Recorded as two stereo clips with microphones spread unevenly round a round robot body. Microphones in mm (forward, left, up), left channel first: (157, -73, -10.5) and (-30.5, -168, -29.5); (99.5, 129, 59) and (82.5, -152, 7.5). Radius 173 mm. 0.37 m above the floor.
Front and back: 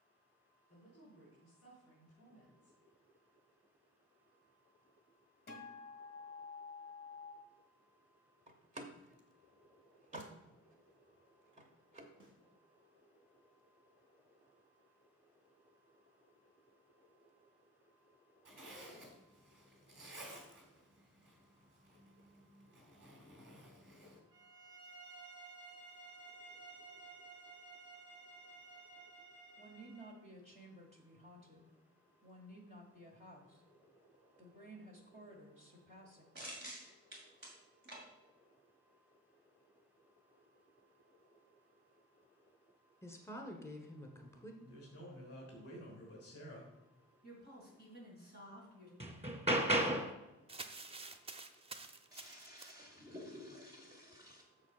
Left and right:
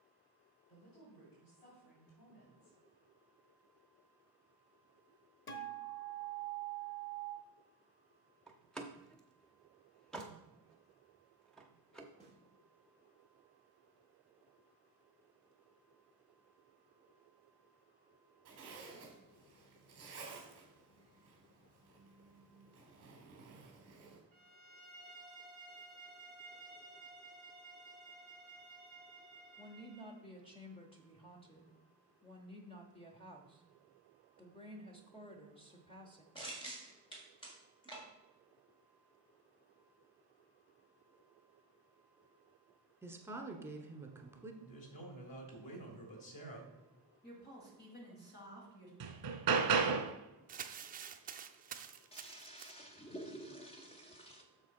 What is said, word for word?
The little brute was suffering torments. One need not be a chamber to be haunted. One need not be a house. The brain has corridors surpassing. His father gave him a complete... There's no one allowed to wait on her but Sarah. Your pulse, even in soft... Your...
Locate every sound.
0.7 s a woman speaking: 110° left, 3.5 m; by 2.8 s 75° left, 4 m
5.5 s a guitar: 45° left, 1.1 m
8.5 s a door slam: 170° right, 0.6 m
12.2 s a snare drum: 170° left, 2 m
18.4 s a zipper: 135° right, 3 m
24.3 s a violin: 160° right, 4 m
29.6 s a woman speaking: 165° left, 1.0 m
36.4 s crushing: 165° left, 1.8 m
43.0 s a woman speaking: 50° right, 1.4 m
44.6 s a man speaking: 90° left, 2.5 m
47.2 s a woman speaking: 155° left, 2 m
49.0 s hammering: 90° right, 1.3 m
50.5 s crumpling: 115° right, 0.7 m
52.1 s a toilet flushing: 160° left, 0.9 m